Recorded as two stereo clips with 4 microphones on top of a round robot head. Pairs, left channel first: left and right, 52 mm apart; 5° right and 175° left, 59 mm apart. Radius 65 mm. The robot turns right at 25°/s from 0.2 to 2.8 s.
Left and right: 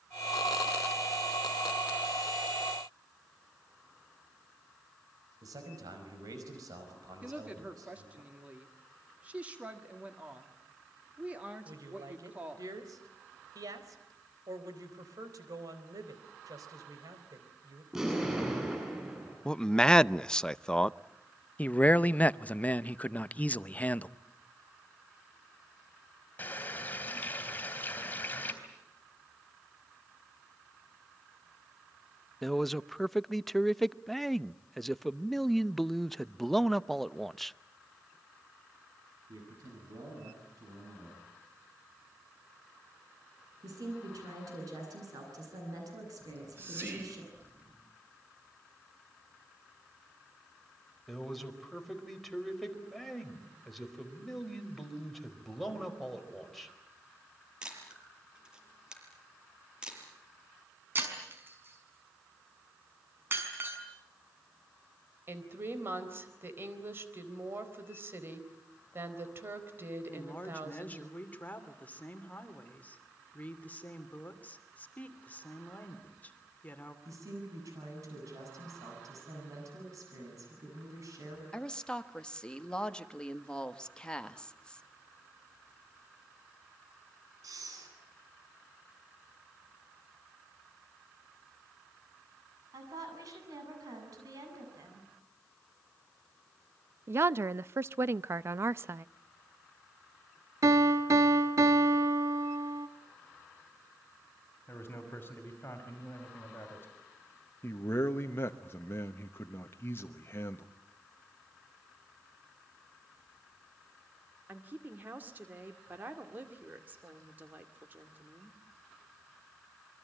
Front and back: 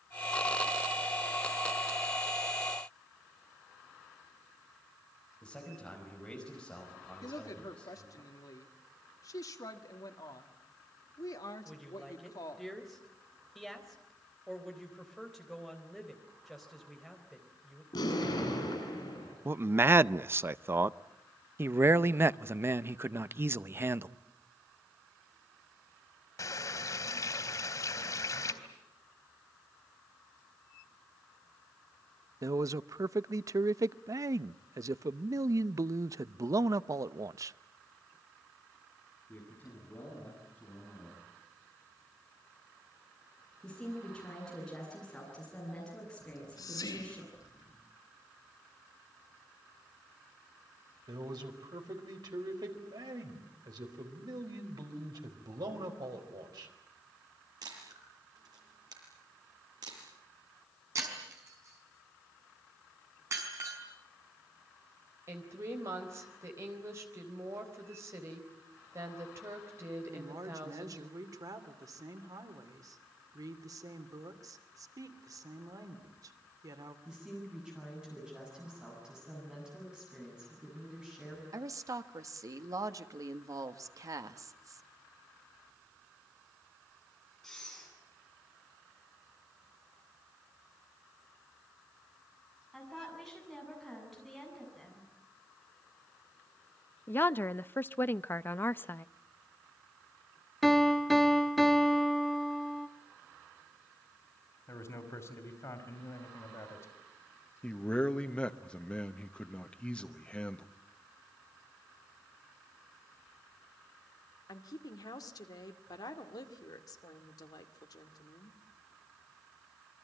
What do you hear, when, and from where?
5.4 s a man speaking: 85° right, 5.5 m
7.2 s a woman speaking: 25° right, 2.5 m
11.7 s a woman speaking: 95° right, 4 m
17.9 s an explosion: 10° right, 9.5 m
19.4 s a man speaking: 160° left, 0.6 m
21.6 s a man speaking: 145° left, 0.8 m
26.4 s a running tap: 25° left, 3 m
32.4 s a man speaking: 175° left, 0.6 m
39.3 s a man speaking: 75° right, 6.5 m
43.6 s a woman speaking: 85° right, 10 m
46.2 s whispering: 35° right, 7.5 m
51.1 s a man speaking: straight behind, 4.5 m
57.6 s a camera shutter: 165° right, 6.5 m
61.0 s breaking glass: 135° right, 5.5 m
65.3 s a woman speaking: 135° right, 4 m
70.1 s a woman speaking: 150° left, 3 m
77.0 s a woman speaking: 105° right, 9 m
81.5 s a woman speaking: 165° left, 1.5 m
87.4 s breathing: 95° right, 6 m
92.7 s a woman speaking: 95° right, 9 m
97.1 s a woman speaking: 55° right, 0.6 m
100.6 s a piano: 95° right, 1.7 m
104.7 s a man speaking: 35° left, 2.5 m
107.6 s a man speaking: 60° left, 1.1 m
114.5 s a woman speaking: 25° right, 2 m